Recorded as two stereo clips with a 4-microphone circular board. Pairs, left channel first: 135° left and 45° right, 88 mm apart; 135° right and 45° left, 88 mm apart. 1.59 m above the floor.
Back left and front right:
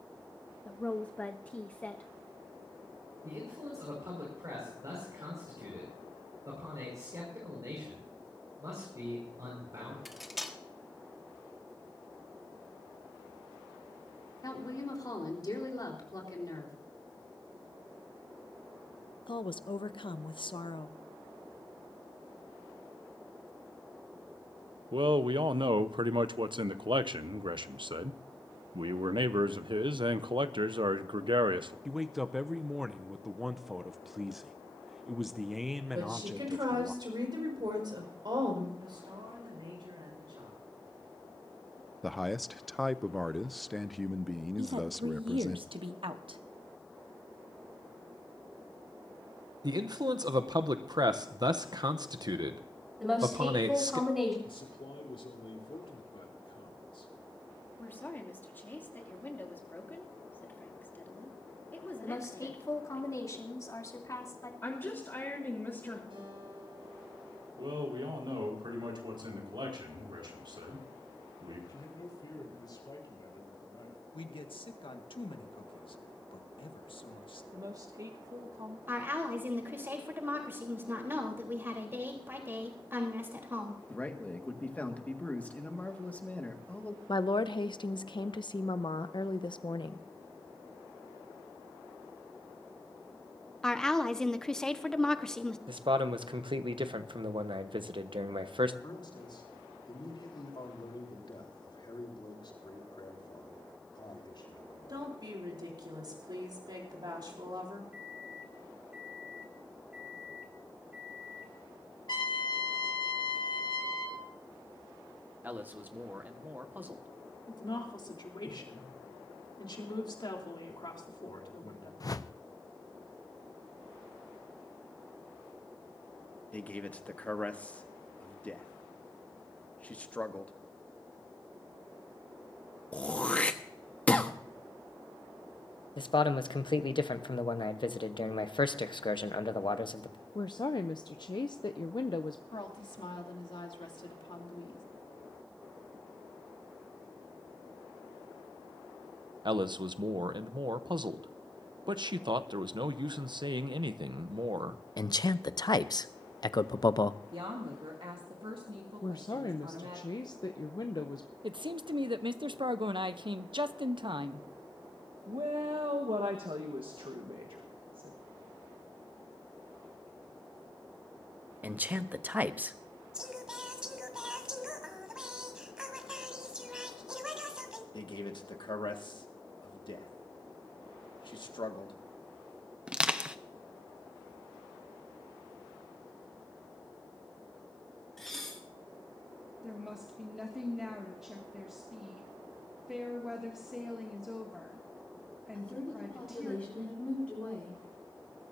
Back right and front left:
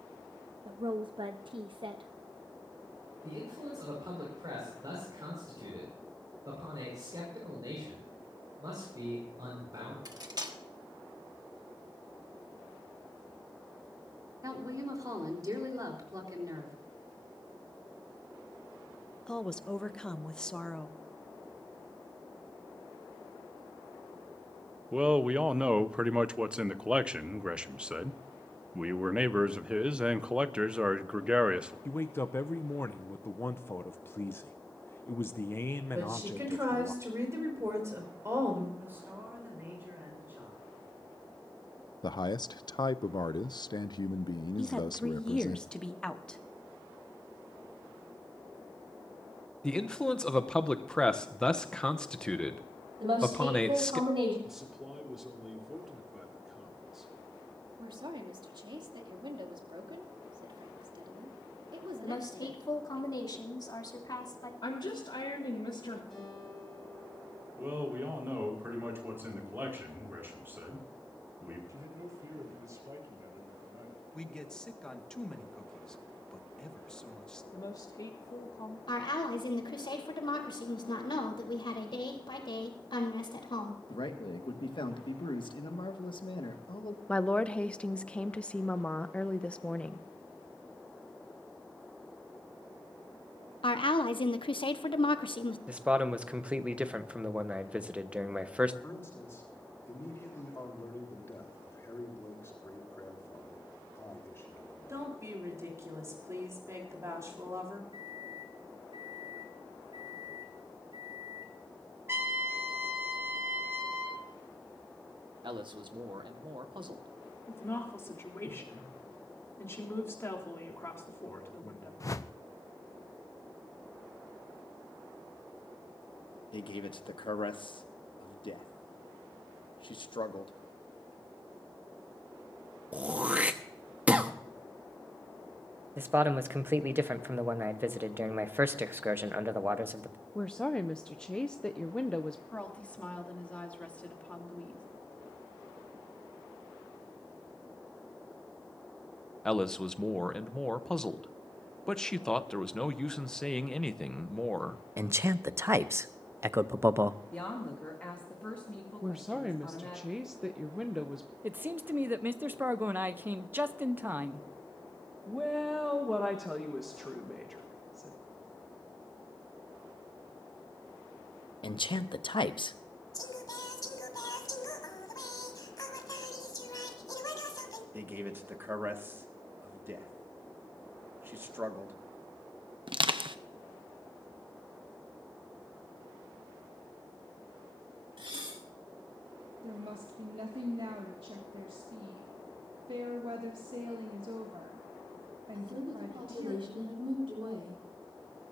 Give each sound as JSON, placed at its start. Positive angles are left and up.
{"t": 0.7, "sound": "a woman speaking", "azimuth_deg": 60, "distance_m": 0.9}
{"t": 3.2, "sound": "a man speaking", "azimuth_deg": 5, "distance_m": 5.5}
{"t": 10.1, "sound": "cutlery clinking", "azimuth_deg": 45, "distance_m": 1.4}
{"t": 14.4, "sound": "a woman speaking", "azimuth_deg": 90, "distance_m": 4.0}
{"t": 19.3, "sound": "a woman speaking", "azimuth_deg": 145, "distance_m": 0.8}
{"t": 24.9, "sound": "a man speaking", "azimuth_deg": -30, "distance_m": 0.8}
{"t": 31.9, "sound": "a man speaking", "azimuth_deg": -130, "distance_m": 0.5}
{"t": 35.9, "sound": "a woman speaking", "azimuth_deg": -10, "distance_m": 5.5}
{"t": 38.8, "sound": "a man speaking", "azimuth_deg": -20, "distance_m": 7.5}
{"t": 42.0, "sound": "a man speaking", "azimuth_deg": -135, "distance_m": 0.5}
{"t": 44.6, "sound": "a woman speaking", "azimuth_deg": -55, "distance_m": 1.3}
{"t": 49.6, "sound": "a man speaking", "azimuth_deg": -55, "distance_m": 0.7}
{"t": 53.0, "sound": "a woman speaking", "azimuth_deg": 40, "distance_m": 7.5}
{"t": 54.4, "sound": "a man speaking", "azimuth_deg": 130, "distance_m": 3.5}
{"t": 57.8, "sound": "a woman speaking", "azimuth_deg": 70, "distance_m": 2.5}
{"t": 62.0, "sound": "a woman speaking", "azimuth_deg": -175, "distance_m": 3.0}
{"t": 64.6, "sound": "a woman speaking", "azimuth_deg": -165, "distance_m": 4.0}
{"t": 66.1, "sound": "a guitar", "azimuth_deg": -50, "distance_m": 9.0}
{"t": 67.6, "sound": "a man speaking", "azimuth_deg": -20, "distance_m": 4.5}
{"t": 71.7, "sound": "a man speaking", "azimuth_deg": 95, "distance_m": 4.5}
{"t": 74.1, "sound": "a man speaking", "azimuth_deg": 145, "distance_m": 1.7}
{"t": 77.5, "sound": "a woman speaking", "azimuth_deg": -90, "distance_m": 1.8}
{"t": 78.9, "sound": "a woman speaking", "azimuth_deg": -110, "distance_m": 3.5}
{"t": 83.9, "sound": "a man speaking", "azimuth_deg": -150, "distance_m": 1.8}
{"t": 87.1, "sound": "a woman speaking", "azimuth_deg": 150, "distance_m": 0.9}
{"t": 93.6, "sound": "a woman speaking", "azimuth_deg": -140, "distance_m": 1.2}
{"t": 95.7, "sound": "a man speaking", "azimuth_deg": -30, "distance_m": 1.1}
{"t": 98.8, "sound": "a man speaking", "azimuth_deg": 160, "distance_m": 7.0}
{"t": 104.9, "sound": "a woman speaking", "azimuth_deg": -10, "distance_m": 4.0}
{"t": 107.9, "sound": "a microwave", "azimuth_deg": 35, "distance_m": 3.5}
{"t": 112.1, "sound": "a trumpet", "azimuth_deg": 105, "distance_m": 7.5}
{"t": 115.4, "sound": "a man speaking", "azimuth_deg": 25, "distance_m": 1.6}
{"t": 117.5, "sound": "a woman speaking", "azimuth_deg": 165, "distance_m": 3.5}
{"t": 122.0, "sound": "a whoosh", "azimuth_deg": 180, "distance_m": 0.5}
{"t": 126.5, "sound": "a man speaking", "azimuth_deg": -150, "distance_m": 1.1}
{"t": 132.9, "sound": "throat clearing", "azimuth_deg": 85, "distance_m": 1.0}
{"t": 136.0, "sound": "a man speaking", "azimuth_deg": 110, "distance_m": 1.1}
{"t": 140.3, "sound": "a woman speaking", "azimuth_deg": 145, "distance_m": 0.5}
{"t": 142.5, "sound": "a woman speaking", "azimuth_deg": 150, "distance_m": 2.5}
{"t": 149.4, "sound": "a man speaking", "azimuth_deg": -50, "distance_m": 0.8}
{"t": 155.0, "sound": "a man speaking", "azimuth_deg": 100, "distance_m": 0.6}
{"t": 157.3, "sound": "a woman speaking", "azimuth_deg": -60, "distance_m": 2.5}
{"t": 159.0, "sound": "a woman speaking", "azimuth_deg": 130, "distance_m": 0.8}
{"t": 161.4, "sound": "a man speaking", "azimuth_deg": -20, "distance_m": 0.9}
{"t": 165.3, "sound": "a woman speaking", "azimuth_deg": -40, "distance_m": 1.5}
{"t": 171.6, "sound": "a man speaking", "azimuth_deg": -115, "distance_m": 0.8}
{"t": 173.1, "sound": "singing", "azimuth_deg": -120, "distance_m": 2.0}
{"t": 177.9, "sound": "a man speaking", "azimuth_deg": 110, "distance_m": 1.8}
{"t": 182.9, "sound": "crushing", "azimuth_deg": 35, "distance_m": 0.8}
{"t": 188.2, "sound": "dishes clattering", "azimuth_deg": 50, "distance_m": 8.0}
{"t": 189.6, "sound": "a woman speaking", "azimuth_deg": 40, "distance_m": 2.0}
{"t": 195.5, "sound": "a woman speaking", "azimuth_deg": 60, "distance_m": 9.0}